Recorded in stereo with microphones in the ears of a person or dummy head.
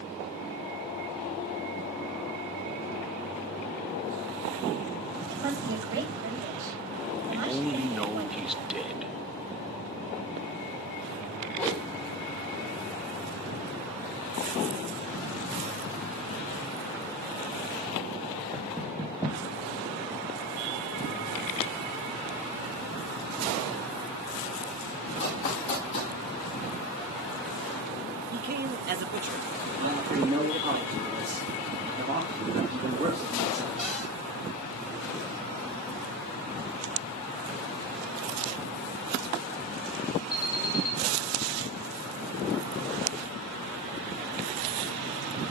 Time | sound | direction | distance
5.3 | a woman speaking | 65° right (ahead or behind) | 8 m
7.3 | a man speaking | centre (ahead or behind) | 0.6 m
11.5 | a whoosh | 10° left (ahead or behind) | 5 m
18.5 | knocking | 10° right (ahead or behind) | 3.5 m
25.2 | running footsteps | 35° left (ahead or behind) | 6.5 m
28.3 | a man speaking | 45° right (ahead or behind) | 0.8 m
29.8 | a man speaking | 25° right (ahead or behind) | 3.5 m
33.8 | a cupboard door | 5° left (ahead or behind) | 5 m
40.3 | an alarm | 25° right (ahead or behind) | 3.5 m